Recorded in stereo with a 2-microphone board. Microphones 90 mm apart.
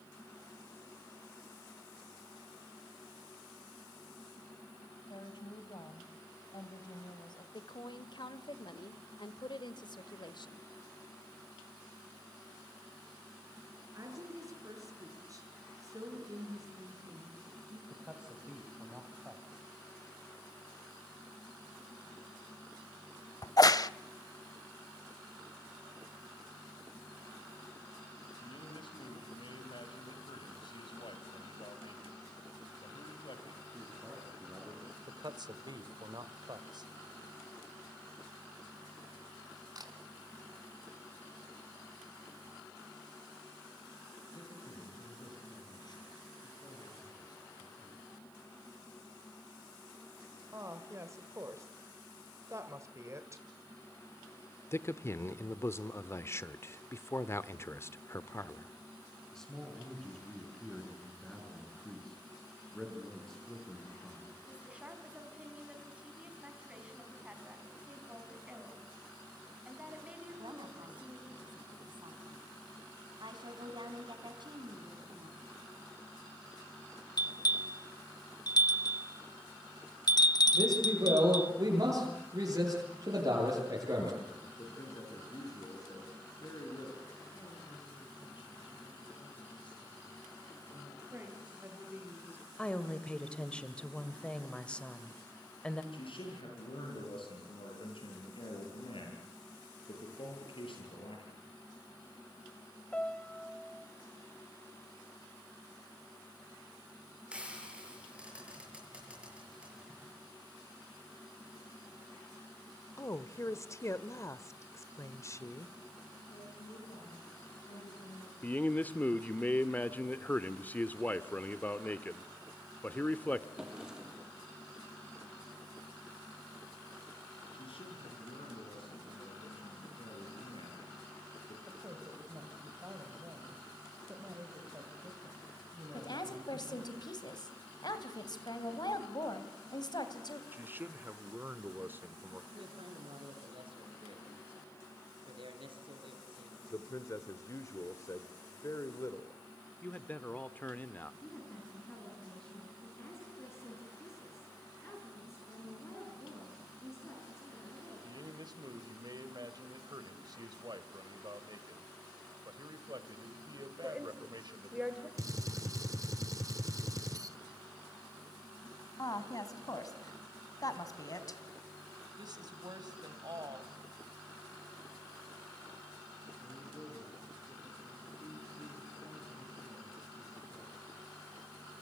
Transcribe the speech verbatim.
Courage moved on, and Virginia was up. The coin counterfeit money and put it into circulation. As in his first speech, so in his thinking. The cuts of beef were not cut. The cuts of beef were not cuts. Ah, yes, of course. That must be it. Dick a pin in the bosom of thy shirt, before thou enterest her parlor. The small images reappeared as the battle increased, red lights flickering behind. The sharp is of opinion that the tedious maturation of the cataract is both its error, and that it may be wrong. I shall go down and get that chimney. This we will, we must resist to the dollars of experiment. I only paid attention to one thing, my son, and that you should have learned a lesson from our adventure in the Battle of the Land, but the qualifications are lacking. Oh, here is tea at last, explained she. Being in this mood, you may imagine it hurt him to see his wife running about naked. But he reflected. But as it burst into pieces, out of it sprang a wild boar and started to... She should have learned a lesson from her. The princess, as usual, said very little. You had better all turn in now. Mood, you may imagine it hurt him to see his wife running about naked, but he reflected it would be a bad reformation. We are ah, yes, of course. That must be it. This is worse than all.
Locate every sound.
5.1 s a woman speaking: 55° left (ahead or behind), 2 m
7.5 s a woman speaking: 55° left (ahead or behind), 1.3 m
13.9 s a woman speaking: 40° right (ahead or behind), 6.5 m
17.9 s a man speaking: 10° right (ahead or behind), 2.5 m
23.4 s a crack: 45° left (ahead or behind), 0.5 m
28.4 s a man speaking: 65° left (ahead or behind), 3 m
33.7 s a man speaking: 15° right (ahead or behind), 5.5 m
35.1 s a man speaking: 55° right (ahead or behind), 1.3 m
39.8 s a camera shutter: 45° right (ahead or behind), 3.5 m
44.3 s a man speaking: 55° left (ahead or behind), 7 m
50.5 s a woman speaking: 35° right (ahead or behind), 1.5 m
54.7 s a man speaking: 30° left (ahead or behind), 0.8 m
59.3 s a man speaking: 5° left (ahead or behind), 6 m
64.5 s a woman speaking: 15° right (ahead or behind), 4.5 m
70.4 s a woman speaking: 55° right (ahead or behind), 3.5 m
77.2 s a bell: 50° left (ahead or behind), 0.7 m
80.5 s a man speaking: 40° right (ahead or behind), 9.5 m
84.6 s a man speaking: 45° left (ahead or behind), 6.5 m
87.3 s a woman speaking: 60° left (ahead or behind), 9.5 m
91.1 s a woman speaking: 25° right (ahead or behind), 7 m
92.6 s a woman speaking: 10° left (ahead or behind), 1.7 m
95.9 s a man speaking: 70° left (ahead or behind), 9 m
102.9 s a piano: 15° left (ahead or behind), 2 m
107.3 s frying: 10° right (ahead or behind), 8.5 m
113.0 s a woman speaking: 35° left (ahead or behind), 1.2 m
116.3 s a woman speaking: 80° left, 9 m
118.4 s a man speaking: 20° left (ahead or behind), 0.8 m
123.6 s a drawer: 10° right (ahead or behind), 3 m
127.5 s a man speaking: 75° left (ahead or behind), 7 m
131.7 s a woman speaking: 30° right (ahead or behind), 3 m
135.9 s a woman speaking: 50° left (ahead or behind), 2.5 m
140.5 s a man speaking: 25° right (ahead or behind), 1.0 m
142.5 s a man speaking: 75° right (ahead or behind), 5.5 m
146.7 s a man speaking: 35° left (ahead or behind), 1.4 m
149.8 s a man speaking: 20° left (ahead or behind), 0.7 m
151.2 s a woman speaking: 10° left (ahead or behind), 4 m
152.8 s a woman speaking: 30° left (ahead or behind), 5 m
158.0 s a man speaking: 50° right (ahead or behind), 1.8 m
163.8 s a woman speaking: 10° right (ahead or behind), 1.6 m
165.2 s a gunshot: 40° right (ahead or behind), 0.8 m
169.0 s a woman speaking: 40° left (ahead or behind), 2.5 m
172.2 s a woman speaking: 55° right (ahead or behind), 2.5 m
176.4 s a man speaking: 20° left (ahead or behind), 5.5 m